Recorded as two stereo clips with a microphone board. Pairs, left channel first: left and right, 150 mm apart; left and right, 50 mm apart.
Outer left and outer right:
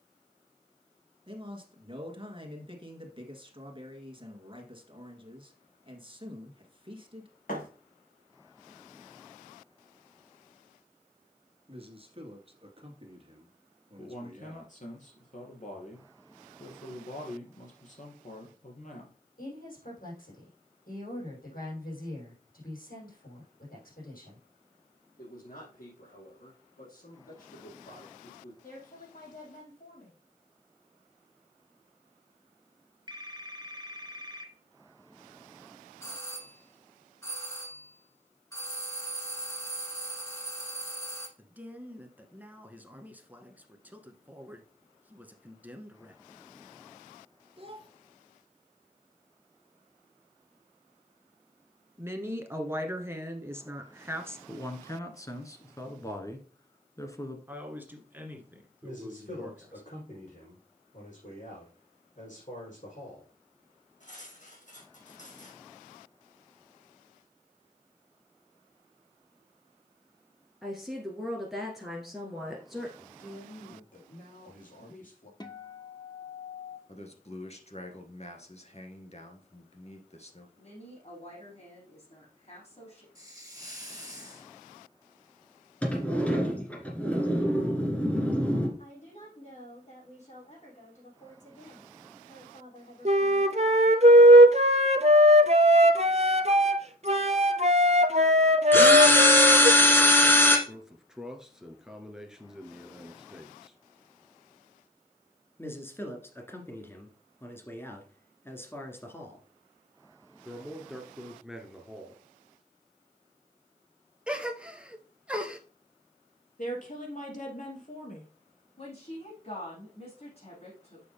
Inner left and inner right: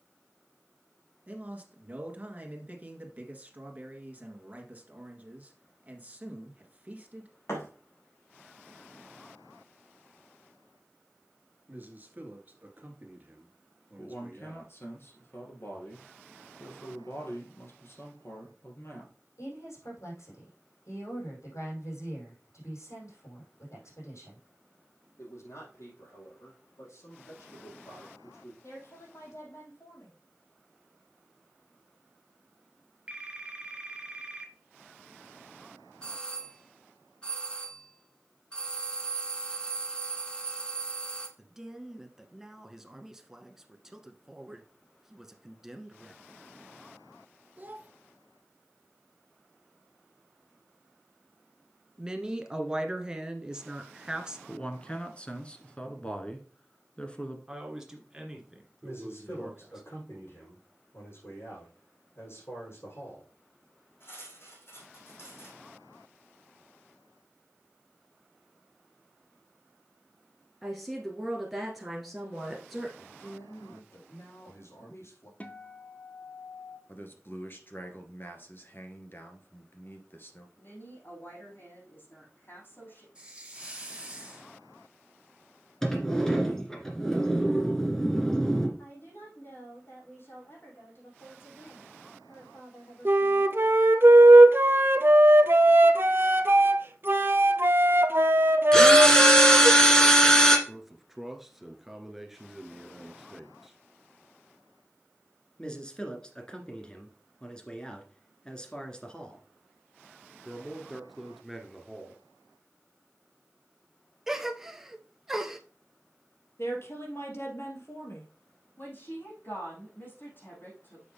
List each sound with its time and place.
1.3 s a man speaking: 35° right (ahead or behind), 1.7 m
7.5 s a thud: 65° left (ahead or behind), 3.5 m
11.7 s a man speaking: 40° right (ahead or behind), 1.8 m
14.0 s a man speaking: 55° left (ahead or behind), 3 m
19.4 s a woman speaking: 75° left (ahead or behind), 5 m
25.2 s a man speaking: 75° left (ahead or behind), 4.5 m
28.6 s a woman speaking: 70° left (ahead or behind), 5 m
33.1 s a phone ringing: 25° right (ahead or behind), 1.0 m
36.0 s a doorbell: 20° left (ahead or behind), 1.5 m
41.4 s a man speaking: 10° right (ahead or behind), 1.1 m
47.6 s a child speaking: 35° right (ahead or behind), 1.0 m
52.0 s a woman speaking: 15° right (ahead or behind), 1.1 m
54.5 s a man speaking: 20° left (ahead or behind), 1.1 m
57.5 s a man speaking: 15° right (ahead or behind), 1.9 m
58.8 s a man speaking: 55° left (ahead or behind), 5.5 m
64.0 s cutlery clinking: 55° left (ahead or behind), 3 m
70.6 s a woman speaking: centre (ahead or behind), 1.5 m
73.0 s a man speaking: 65° left (ahead or behind), 3 m
75.4 s a guitar: 30° left (ahead or behind), 0.8 m
76.9 s a man speaking: 45° left (ahead or behind), 1.6 m
80.6 s a woman speaking: 45° left (ahead or behind), 6 m
83.2 s a hiss: 25° right (ahead or behind), 2 m
85.8 s a sliding door: 10° left (ahead or behind), 1.9 m
88.8 s a woman speaking: 50° left (ahead or behind), 6 m
93.0 s a flute: 45° right (ahead or behind), 0.6 m
98.7 s a drill: 15° left (ahead or behind), 1.5 m
100.7 s a man speaking: 5° right (ahead or behind), 1.4 m
105.6 s a man speaking: 15° left (ahead or behind), 1.6 m
110.5 s a man speaking: 5° right (ahead or behind), 1.4 m
114.3 s a gasp: 5° right (ahead or behind), 0.8 m
116.6 s a woman speaking: 60° left (ahead or behind), 2.5 m
118.8 s a woman speaking: 45° left (ahead or behind), 5.5 m